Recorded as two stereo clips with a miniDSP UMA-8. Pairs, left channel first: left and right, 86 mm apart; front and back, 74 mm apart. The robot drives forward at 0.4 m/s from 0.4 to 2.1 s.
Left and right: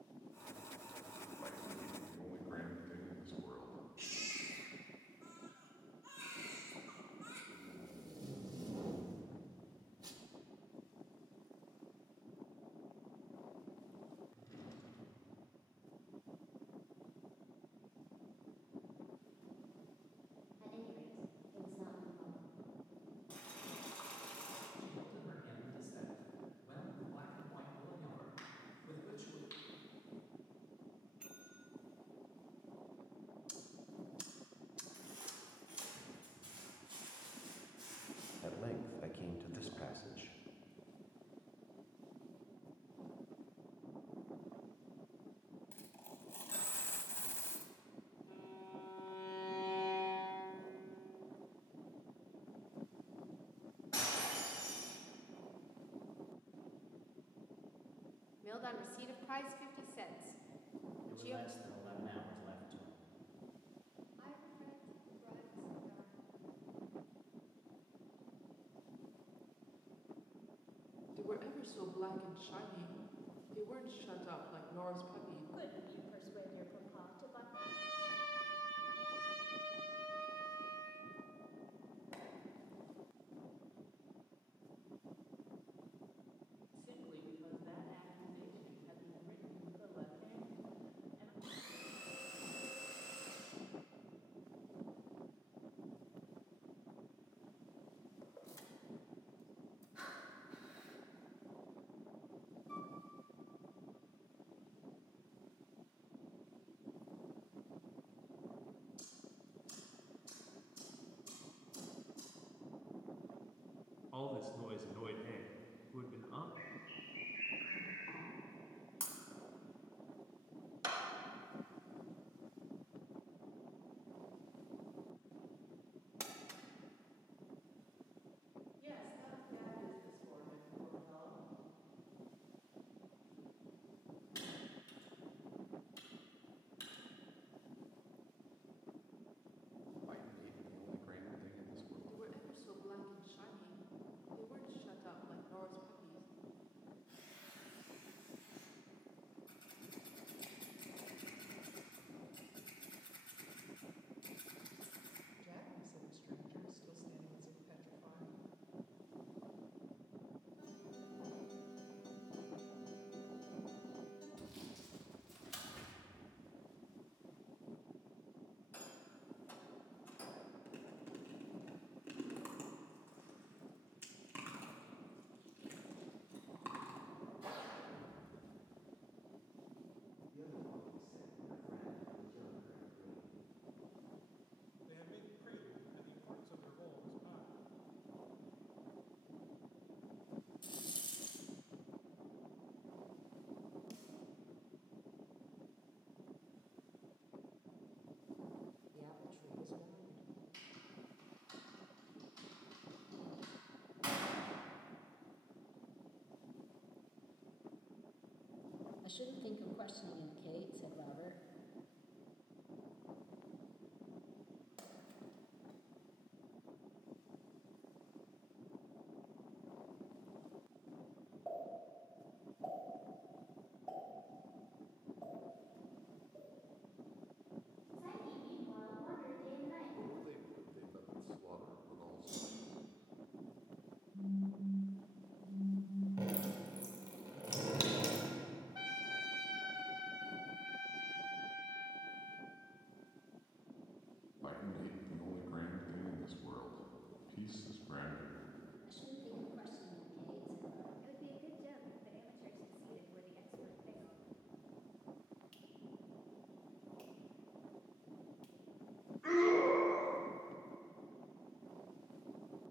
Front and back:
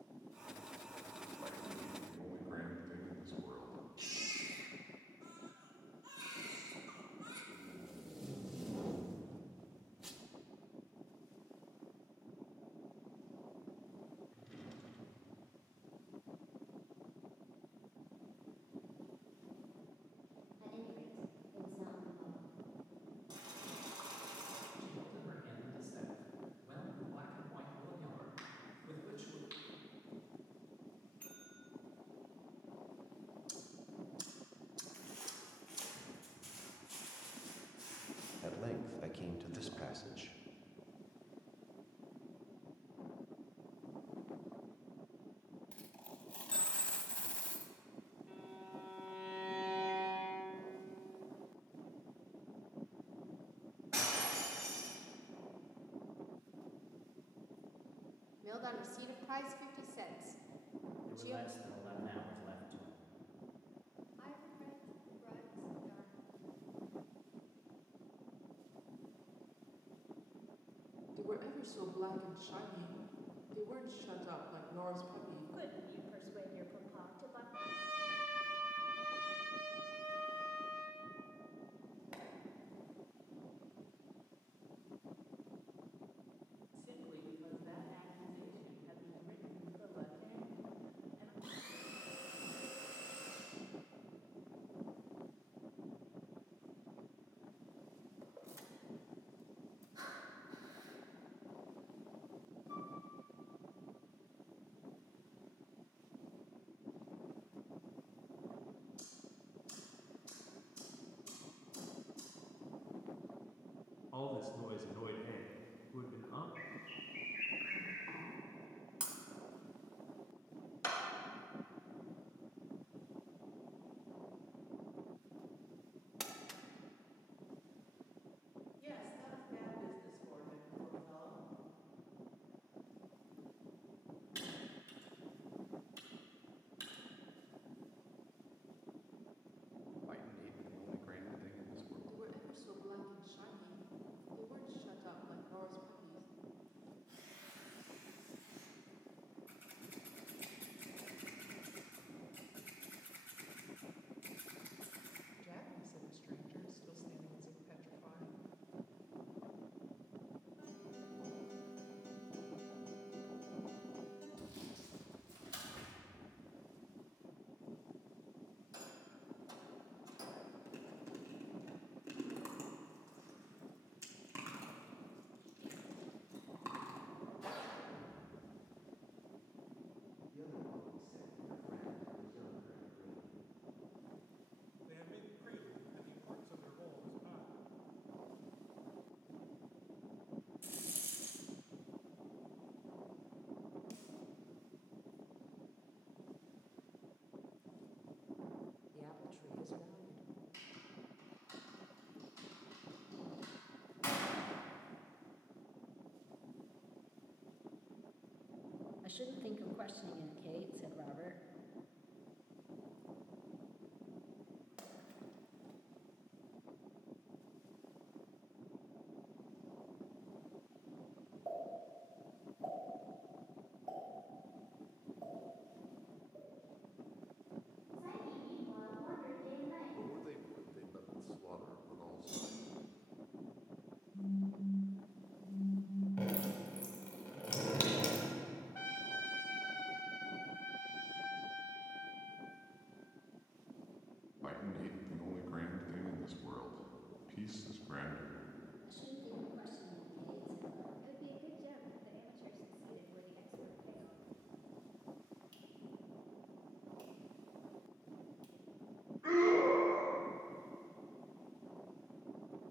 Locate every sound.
1.4 s a man speaking: 160° left, 1.1 m; by 3.8 s 165° left, 1.4 m
4.0 s a baby crying: 150° right, 1.0 m
7.5 s tape being pulled: 95° right, 0.7 m
14.3 s a drawer: 90° left, 1.1 m
20.6 s a woman speaking: 155° right, 0.9 m
23.3 s boiling: 165° left, 1.0 m
24.8 s a man speaking: 145° left, 3 m
28.4 s a crack: 145° left, 2 m
31.2 s a bell: 30° right, 0.6 m
33.5 s ticking: 165° right, 0.7 m
34.9 s footsteps: 70° right, 1.9 m; by 38.3 s 105° right, 3 m
38.4 s a man speaking: 95° left, 0.6 m
45.7 s a dropped coin: 55° left, 0.5 m
48.3 s a violin: 115° left, 2.5 m
53.9 s breaking glass: 135° left, 3.5 m
58.4 s a woman speaking: 155° left, 0.6 m
61.1 s a man speaking: 120° right, 1.4 m
64.2 s a woman speaking: 75° right, 1.2 m
71.2 s a woman speaking: 160° left, 0.9 m
75.5 s a woman speaking: 135° left, 1.0 m
77.5 s a trumpet: 120° left, 2 m
82.1 s tapping: 125° right, 1.1 m
86.8 s a woman speaking: 130° right, 1.4 m
91.4 s a blender: 115° right, 1.8 m
98.2 s keys jangling: 140° left, 0.9 m
100.0 s breathing: 170° right, 0.9 m
102.7 s a flute: 175° left, 0.9 m
109.0 s ticking: 70° right, 3 m
114.1 s a man speaking: 10° right, 0.6 m
116.5 s a bird: 125° left, 3 m
119.0 s breaking glass: 125° left, 1.2 m
120.8 s a clap: 55° right, 1.4 m
126.2 s crumpling: 90° right, 0.7 m
128.8 s a woman speaking: 90° right, 3 m
134.3 s typing on a keyboard: 140° left, 1.4 m
140.1 s a man speaking: 110° right, 0.7 m
142.1 s a woman speaking: 160° left, 1.0 m
147.1 s tearing paper: 160° left, 3.5 m
149.5 s scissors: 120° left, 1.0 m
155.4 s a woman speaking: 75° right, 0.9 m
160.6 s a guitar: 125° left, 1.3 m
164.4 s sawing: straight behind, 1.9 m
168.7 s a rattle: 155° left, 0.8 m
170.7 s chewing: 145° right, 0.9 m
177.4 s a whoosh: 85° right, 2 m
180.3 s a man speaking: 110° right, 1.3 m
184.9 s a man speaking: 130° left, 1.0 m
190.6 s a rattle: 120° left, 0.7 m
193.9 s a snare drum: 50° right, 0.8 m
198.9 s a woman speaking: 95° right, 0.8 m
200.5 s typing on a keyboard: 130° right, 3 m
204.0 s a gunshot: 55° right, 1.2 m
209.0 s a woman speaking: 115° left, 0.6 m
214.8 s a splash: 105° right, 1.1 m
221.4 s a pop: 170° right, 2 m
228.0 s a woman speaking: 175° left, 3 m
230.0 s a man speaking: 90° right, 0.8 m
232.3 s a clunk: 115° right, 1.4 m
234.1 s a phone buzzing: 70° right, 2.5 m
236.2 s dripping: 65° right, 1.6 m
238.8 s a trumpet: 55° right, 0.7 m
244.4 s a man speaking: 95° left, 0.7 m
248.8 s a woman speaking: 170° right, 2.5 m
251.0 s a woman speaking: 155° right, 0.6 m
253.5 s a finger snap: 170° left, 1.1 m
259.2 s a scream: straight behind, 3 m